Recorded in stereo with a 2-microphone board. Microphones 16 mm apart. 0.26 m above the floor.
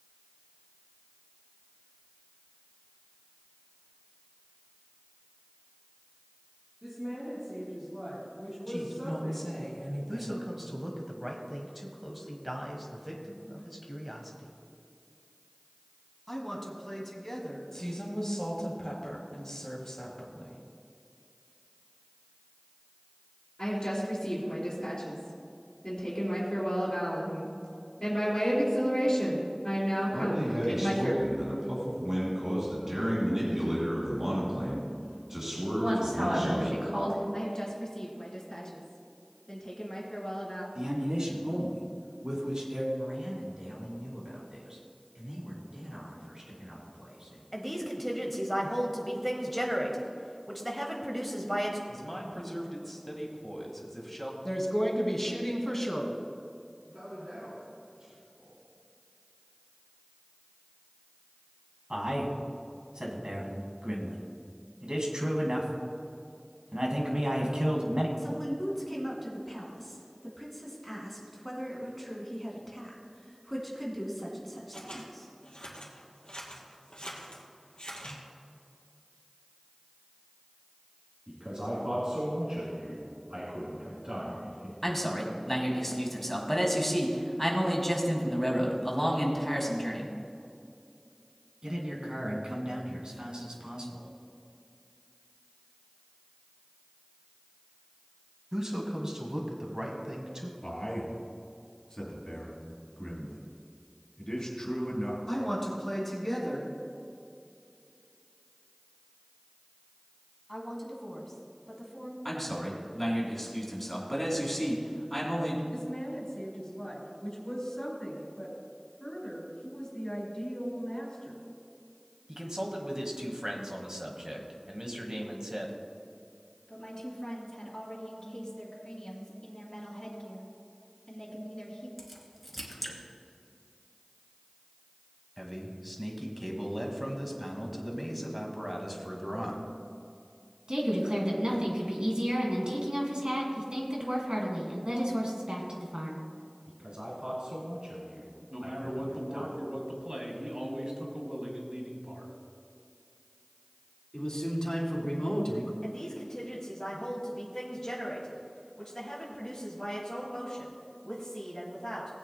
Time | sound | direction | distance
6.8 | a woman speaking | 25° right (ahead or behind) | 3 m
8.7 | a woman speaking | 10° left (ahead or behind) | 3 m
10.1 | a man speaking | 5° left (ahead or behind) | 1.3 m
16.3 | a man speaking | 15° left (ahead or behind) | 1.8 m
17.7 | a woman speaking | 30° left (ahead or behind) | 1.8 m
23.6 | a woman speaking | 50° left (ahead or behind) | 3.5 m
30.1 | a man speaking | 15° right (ahead or behind) | 2.5 m
35.8 | a woman speaking | 35° right (ahead or behind) | 4 m
37.3 | a woman speaking | 45° left (ahead or behind) | 3 m
40.8 | a man speaking | 45° right (ahead or behind) | 3 m
43.0 | a man speaking | 35° right (ahead or behind) | 4 m
47.5 | a woman speaking | 10° left (ahead or behind) | 0.9 m
51.9 | a man speaking | 5° left (ahead or behind) | 1.9 m
54.5 | a woman speaking | 15° left (ahead or behind) | 1.9 m
56.8 | a man speaking | 60° right (ahead or behind) | 3.5 m
61.9 | a man speaking | 55° right (ahead or behind) | 2.0 m
68.2 | a woman speaking | 10° left (ahead or behind) | 2.5 m
74.7 | scissors | 70° left (ahead or behind) | 2.5 m
81.3 | a man speaking | 65° right (ahead or behind) | 3 m
84.8 | a man speaking | 20° left (ahead or behind) | 1.9 m
91.6 | a man speaking | 65° right (ahead or behind) | 2 m
98.5 | a man speaking | 40° right (ahead or behind) | 1.5 m
100.6 | a man speaking | 55° left (ahead or behind) | 4 m
105.3 | a man speaking | 25° left (ahead or behind) | 2.5 m
110.5 | a woman speaking | 25° left (ahead or behind) | 2 m
112.2 | a man speaking | 20° left (ahead or behind) | 3 m
115.7 | a woman speaking | 50° left (ahead or behind) | 4 m
122.3 | a man speaking | 40° right (ahead or behind) | 1.5 m
126.7 | a woman speaking | 55° left (ahead or behind) | 3 m
132.0 | a crack | 10° right (ahead or behind) | 2.5 m
135.4 | a man speaking | 5° right (ahead or behind) | 1.8 m
140.7 | a woman speaking | 60° right (ahead or behind) | 2 m
146.7 | a man speaking | 60° right (ahead or behind) | 1.9 m
148.5 | a man speaking | 50° right (ahead or behind) | 2 m
154.1 | a man speaking | 55° left (ahead or behind) | 3 m
155.8 | a woman speaking | 40° left (ahead or behind) | 1.8 m